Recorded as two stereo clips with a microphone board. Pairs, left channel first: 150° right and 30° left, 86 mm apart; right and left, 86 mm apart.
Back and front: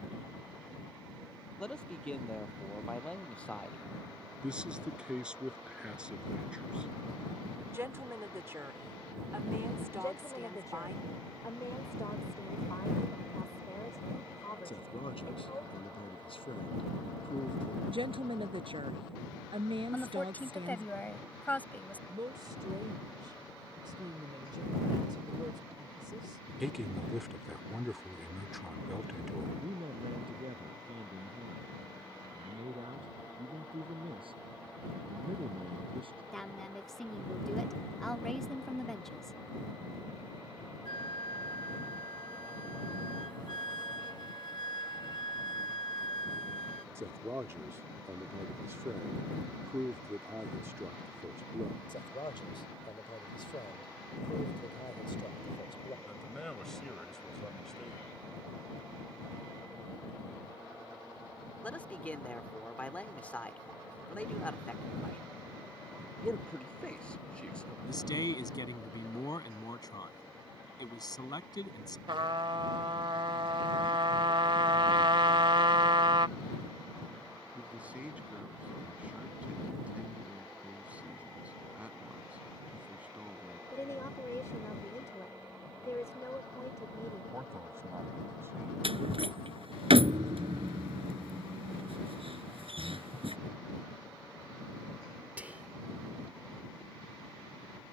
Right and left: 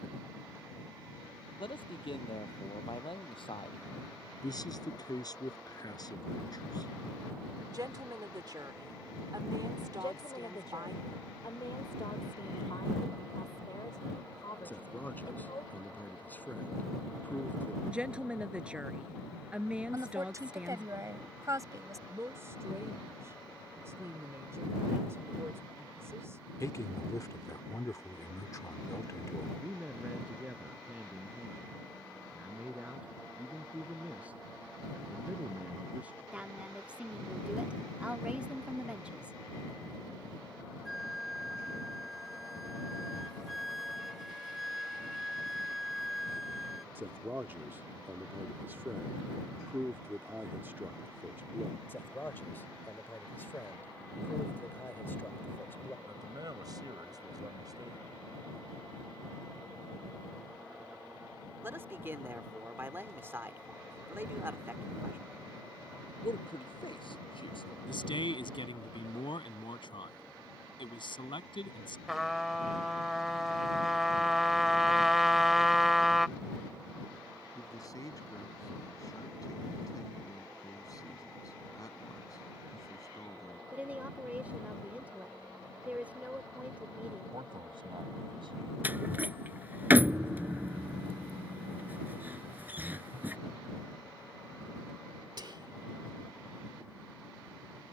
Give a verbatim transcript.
Let us begin, therefore, by laying aside fear. This is the case with passive natures. Gentlemen of the jury, a man's dog stands by him. A man's dog stands by him in prosperity, poverty. Seth Rogers, on the part of his friend, proved. Gentlemen of the jury, a man's on the fourteenth of February, Crosby was most strange, excluding the major, using the words of emphasis. Taking the lift of that wonderful neutron belt into a three men ran together, hand in hand, and made out, even through the mist, the middleman of this. Damn them, if singing will do it, I'll raise them from the benches. Seth Rogers, on the part of his friend, proved that I had struck the first blow. Seth Rogers, on the part of his friend, proved that I had struck the first blow. That the man was serious was unmistakable. Let us begin, therefore, by laying aside fears, for they do not affect the question. What a pretty face, she exclaimed. This day is getting to be more and more trying. It was selected and... With the sage-grouse and sharp chicken tangled in cold seasons, at once to forestall them. But in the operation of the intellect, there is no appointed meeting. Orthodox knowledge.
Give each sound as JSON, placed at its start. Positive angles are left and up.
{"t": 1.6, "sound": "a man speaking", "azimuth_deg": -70}
{"t": 4.4, "sound": "a man speaking", "azimuth_deg": -50}
{"t": 7.7, "sound": "a woman speaking", "azimuth_deg": 85}
{"t": 9.9, "sound": "a woman speaking", "azimuth_deg": -105}
{"t": 14.7, "sound": "a man speaking", "azimuth_deg": -160}
{"t": 17.9, "sound": "a woman speaking", "azimuth_deg": 10}
{"t": 19.9, "sound": "a woman speaking", "azimuth_deg": 140}
{"t": 22.1, "sound": "a woman speaking", "azimuth_deg": 40}
{"t": 26.6, "sound": "a man speaking", "azimuth_deg": -60}
{"t": 29.6, "sound": "a man speaking", "azimuth_deg": 15}
{"t": 36.3, "sound": "a woman speaking", "azimuth_deg": 130}
{"t": 40.9, "sound": "a flute", "azimuth_deg": 180}
{"t": 47.0, "sound": "a man speaking", "azimuth_deg": 55}
{"t": 51.9, "sound": "a man speaking", "azimuth_deg": -155}
{"t": 56.1, "sound": "a man speaking", "azimuth_deg": 125}
{"t": 61.6, "sound": "a man speaking", "azimuth_deg": 140}
{"t": 66.2, "sound": "a man speaking", "azimuth_deg": -70}
{"t": 67.9, "sound": "a man speaking", "azimuth_deg": -105}
{"t": 72.1, "sound": "a trumpet", "azimuth_deg": 0}
{"t": 77.5, "sound": "a man speaking", "azimuth_deg": -45}
{"t": 83.7, "sound": "a woman speaking", "azimuth_deg": 160}
{"t": 87.3, "sound": "a man speaking", "azimuth_deg": 90}
{"t": 88.8, "sound": "a door slam", "azimuth_deg": 20}
{"t": 95.4, "sound": "whispering", "azimuth_deg": 100}